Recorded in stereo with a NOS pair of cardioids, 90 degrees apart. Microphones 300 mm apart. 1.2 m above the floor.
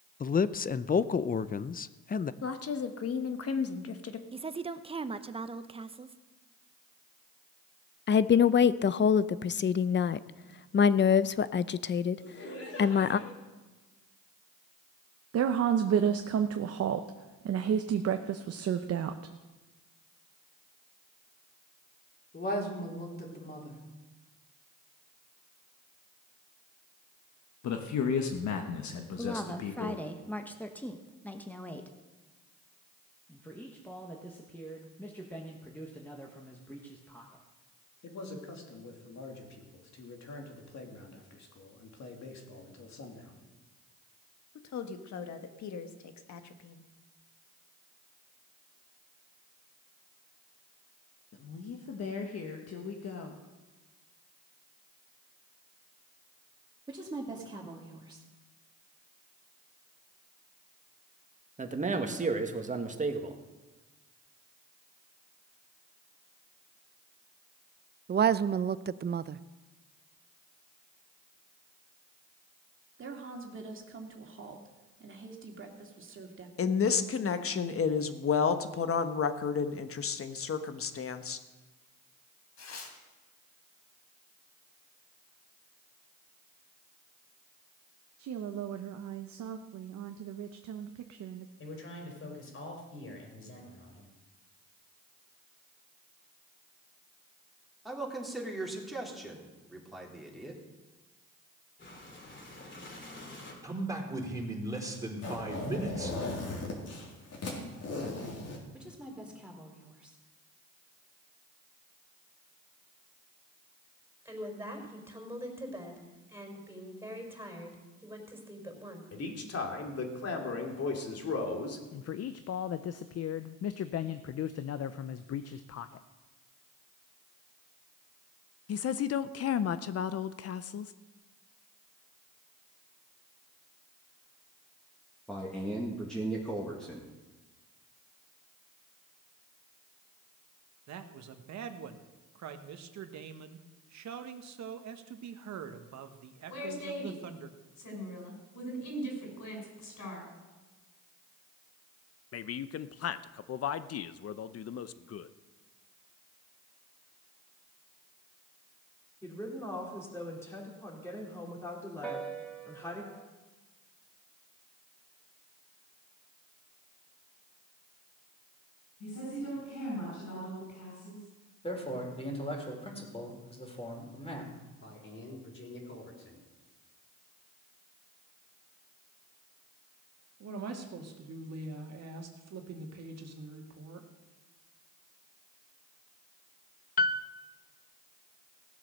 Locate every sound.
0.2 s a man speaking: 30° left, 0.5 m
2.4 s a woman speaking: 50° left, 1.3 m
4.3 s a woman speaking: 20° right, 0.9 m
8.1 s a woman speaking: 40° left, 0.6 m
12.2 s laughter: 50° left, 4 m
15.3 s a woman speaking: 55° right, 0.8 m
22.3 s a woman speaking: 30° left, 3.5 m
27.6 s a man speaking: 70° left, 1.2 m
29.2 s a woman speaking: 5° left, 1.3 m
33.3 s a man speaking: 5° left, 1.7 m
38.0 s a man speaking: 65° left, 3 m
44.5 s a woman speaking: 65° left, 1.4 m
51.3 s a woman speaking: 55° left, 1.5 m
56.9 s a woman speaking: 15° right, 2 m
61.6 s a man speaking: 25° right, 1.7 m
68.1 s a woman speaking: 35° right, 0.6 m
73.0 s a woman speaking: 40° right, 2.5 m
76.6 s a woman speaking: 45° left, 1.2 m
82.6 s tearing paper: 60° left, 2.5 m
88.2 s a woman speaking: 65° right, 0.9 m
91.6 s a man speaking: 45° left, 4.5 m
97.8 s a man speaking: straight ahead, 3.5 m
101.8 s breathing: 40° left, 3.5 m
103.6 s a man speaking: 10° right, 4 m
105.2 s a zipper: 55° left, 3.5 m
108.7 s a woman speaking: 5° right, 3.5 m
114.2 s a woman speaking: 10° right, 4.5 m
119.1 s a man speaking: 55° left, 2.5 m
121.9 s a man speaking: 55° left, 0.6 m
128.7 s a woman speaking: 55° left, 0.6 m
135.3 s a man speaking: 5° left, 2 m
140.9 s a man speaking: 65° right, 1.3 m
146.5 s a woman speaking: 65° left, 6 m
152.3 s a man speaking: 50° left, 0.8 m
159.2 s a woman speaking: 10° left, 3 m
162.0 s a piano: 5° left, 2.5 m
169.0 s a woman speaking: 70° left, 6 m
171.6 s a man speaking: 20° left, 4 m
174.8 s a man speaking: 40° left, 4 m
180.4 s a woman speaking: 55° right, 2.0 m
187.0 s a piano: 30° left, 0.6 m